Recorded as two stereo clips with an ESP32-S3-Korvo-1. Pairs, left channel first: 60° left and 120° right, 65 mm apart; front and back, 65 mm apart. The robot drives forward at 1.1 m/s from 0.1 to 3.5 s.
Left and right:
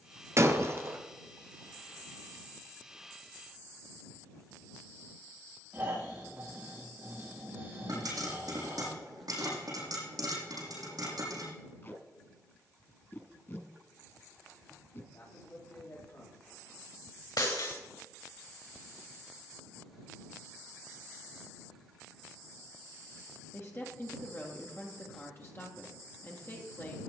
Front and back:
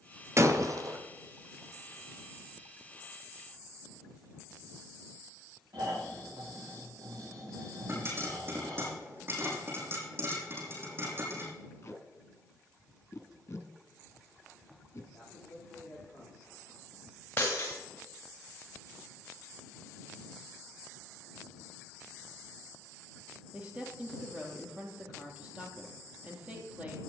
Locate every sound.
0.4 s breaking glass: 150° right, 1.0 m; by 1.0 s 165° right, 1.6 m
5.7 s snoring: straight behind, 6 m
7.9 s a pop: 130° right, 6 m
11.8 s tape being pulled: 30° left, 1.6 m
15.1 s a man speaking: 95° left, 6 m
17.4 s breaking glass: 60° left, 4 m
23.5 s a woman speaking: 115° left, 3 m